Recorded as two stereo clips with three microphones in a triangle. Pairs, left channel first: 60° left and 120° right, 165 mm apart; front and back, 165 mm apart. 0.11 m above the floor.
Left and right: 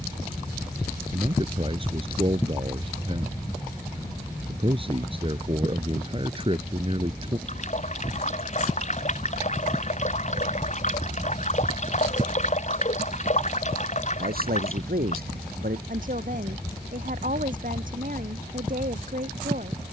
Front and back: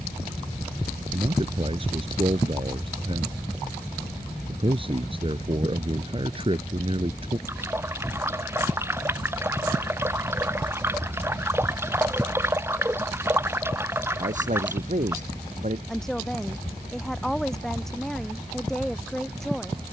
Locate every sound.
1.1 s a man speaking: 150° right
7.5 s a running tap: 105° left
14.2 s a man speaking: 140° right
15.9 s a woman speaking: 90° right